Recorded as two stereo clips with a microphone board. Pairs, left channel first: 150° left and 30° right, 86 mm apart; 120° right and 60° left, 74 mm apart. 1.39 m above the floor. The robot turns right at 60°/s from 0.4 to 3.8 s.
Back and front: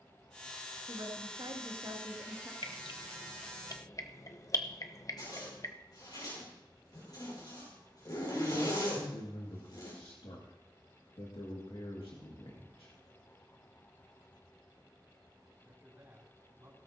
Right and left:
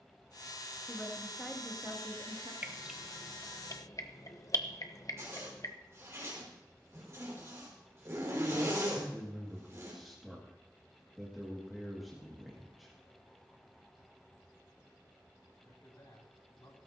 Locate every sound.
0.8 s a woman speaking: 60° right, 2.5 m; by 2.5 s 40° left, 2.5 m
2.6 s dripping: 130° left, 0.9 m; by 5.8 s 160° right, 0.9 m
5.2 s a zipper: 115° left, 4.5 m
8.9 s a man speaking: 150° left, 2.0 m
15.7 s a man speaking: 95° right, 3 m